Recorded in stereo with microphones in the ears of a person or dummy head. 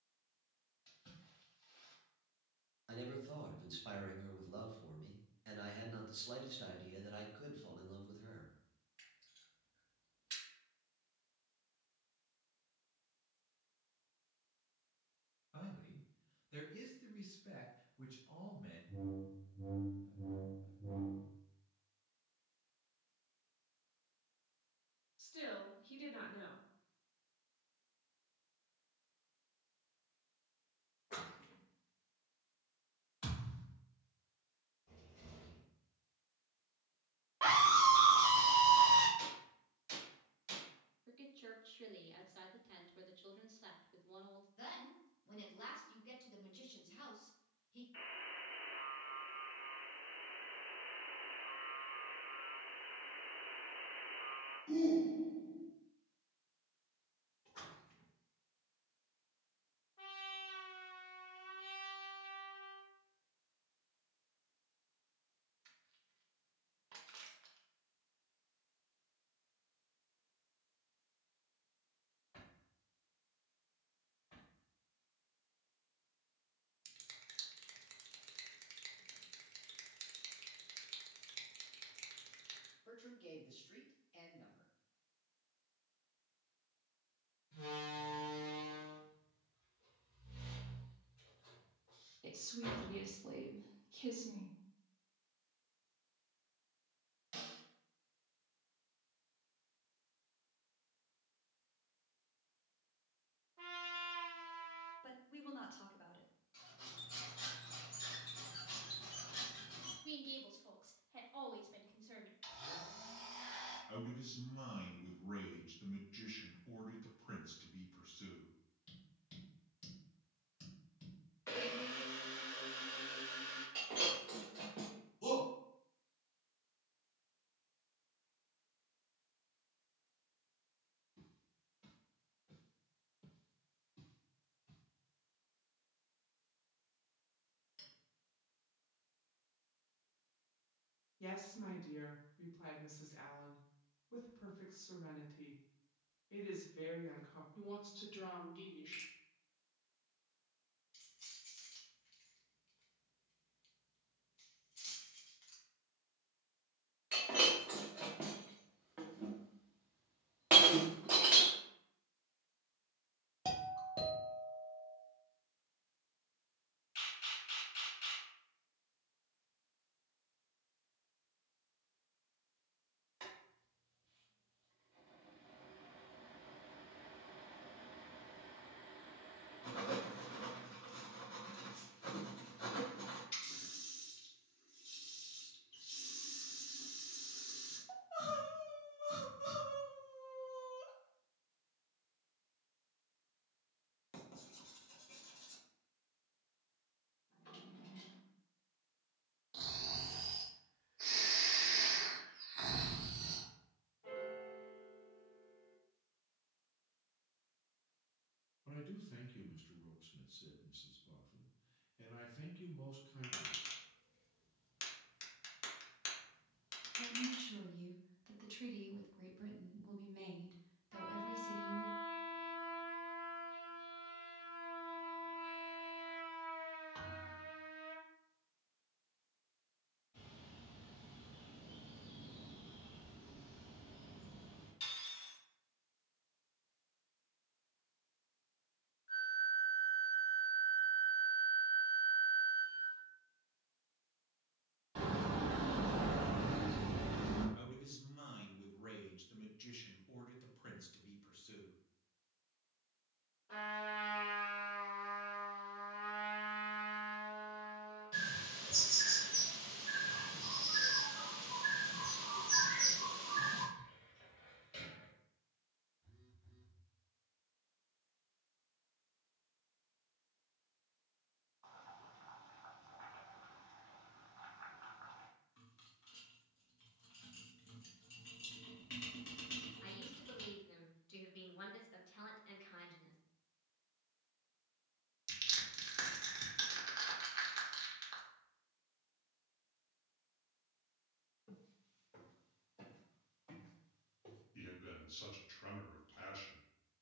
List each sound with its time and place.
0.9 s a splash: 25° left (ahead or behind), 1.5 m
2.9 s a man speaking: 60° right (ahead or behind), 0.8 m
9.0 s a camera shutter: 20° right (ahead or behind), 1.4 m
15.5 s a man speaking: 55° left (ahead or behind), 1.5 m
18.9 s a whoosh: 5° right (ahead or behind), 0.6 m
25.2 s a woman speaking: 35° left (ahead or behind), 1.1 m
31.1 s a splash: 35° left (ahead or behind), 0.8 m
33.2 s a thud: 30° left (ahead or behind), 1.4 m
34.9 s a cupboard door: 50° left (ahead or behind), 1.5 m
37.4 s a scream: 10° right (ahead or behind), 0.7 m
39.2 s a gunshot: 50° right (ahead or behind), 1.1 m
41.1 s a woman speaking: 55° right (ahead or behind), 0.6 m
44.6 s a woman speaking: 50° left (ahead or behind), 1.3 m
47.9 s a buzzer: 45° left (ahead or behind), 1.6 m
54.7 s a shout: 30° left (ahead or behind), 0.8 m
57.5 s a splash: 35° left (ahead or behind), 1.7 m
60.0 s a trumpet: 25° left (ahead or behind), 0.5 m
65.7 s crushing: 65° right (ahead or behind), 0.6 m
72.3 s a drawer: 30° left (ahead or behind), 1.6 m
76.8 s a finger snap: 80° right, 0.6 m
82.8 s a man speaking: 35° left (ahead or behind), 1.0 m
87.5 s a door slam: 55° left (ahead or behind), 1.2 m
92.2 s a woman speaking: 25° right (ahead or behind), 0.6 m
97.3 s a snare drum: 45° right (ahead or behind), 1.1 m
103.6 s a trumpet: 20° right (ahead or behind), 0.6 m
105.0 s a woman speaking: 15° left (ahead or behind), 0.7 m
106.5 s cutlery clinking: 15° left (ahead or behind), 0.5 m
110.0 s a woman speaking: 20° right (ahead or behind), 0.8 m
112.4 s a blender: centre (ahead or behind), 1.4 m
113.9 s a man speaking: 60° left (ahead or behind), 1.5 m
118.9 s tapping: 40° left (ahead or behind), 1.5 m
121.5 s a blender: 20° left (ahead or behind), 0.5 m
123.8 s breaking glass: 25° right (ahead or behind), 0.9 m
125.2 s a shout: 70° left (ahead or behind), 1.4 m
131.2 s footsteps: 15° right (ahead or behind), 1.7 m; by 134.8 s 40° left (ahead or behind), 1.8 m
137.8 s a clink: 45° left (ahead or behind), 1.0 m
141.2 s a woman speaking: 75° left (ahead or behind), 0.8 m
147.6 s a woman speaking: 25° left (ahead or behind), 1.0 m
148.9 s a finger snap: 70° left (ahead or behind), 0.7 m
150.9 s keys jangling: 30° left (ahead or behind), 0.5 m
157.1 s breaking glass: 15° right (ahead or behind), 0.7 m
163.4 s a doorbell: 15° right (ahead or behind), 0.6 m
166.9 s a camera shutter: 45° left (ahead or behind), 1.5 m
173.2 s boiling: 25° right (ahead or behind), 1.1 m
179.6 s writing: 30° left (ahead or behind), 0.8 m
183.3 s a running tap: 30° left (ahead or behind), 1.4 m
187.9 s crying: 15° left (ahead or behind), 0.9 m
194.1 s writing: 65° left (ahead or behind), 0.8 m
197.3 s a drawer: 45° left (ahead or behind), 1.4 m
199.5 s snoring: 65° right (ahead or behind), 0.5 m
204.0 s a piano: 40° left (ahead or behind), 1.5 m
208.7 s a man speaking: 65° left (ahead or behind), 1.4 m
213.2 s tapping: 75° left (ahead or behind), 0.7 m
217.0 s a woman speaking: 50° right (ahead or behind), 0.9 m
220.9 s a trumpet: 45° left (ahead or behind), 1.6 m
226.9 s a thud: 5° right (ahead or behind), 1.0 m
230.1 s a bird: 40° left (ahead or behind), 1.6 m
234.8 s cutlery clinking: 40° left (ahead or behind), 1.5 m
239.1 s a flute: 50° left (ahead or behind), 0.9 m
244.9 s a door slam: 35° right (ahead or behind), 1.0 m
247.6 s a man speaking: 45° left (ahead or behind), 0.7 m
253.5 s a trumpet: 10° left (ahead or behind), 1.1 m
258.1 s a bird: 40° left (ahead or behind), 1.3 m
263.8 s a cupboard door: 30° left (ahead or behind), 1.0 m
266.0 s a phone buzzing: centre (ahead or behind), 1.0 m
271.6 s boiling: 20° right (ahead or behind), 1.5 m
275.6 s a rattle: 65° left (ahead or behind), 0.8 m
279.8 s a woman speaking: 65° left (ahead or behind), 0.7 m
285.3 s crushing: 20° right (ahead or behind), 0.7 m
291.5 s footsteps: 40° left (ahead or behind), 1.9 m; by 294.4 s 15° right (ahead or behind), 1.6 m
294.5 s a man speaking: 75° left (ahead or behind), 1.2 m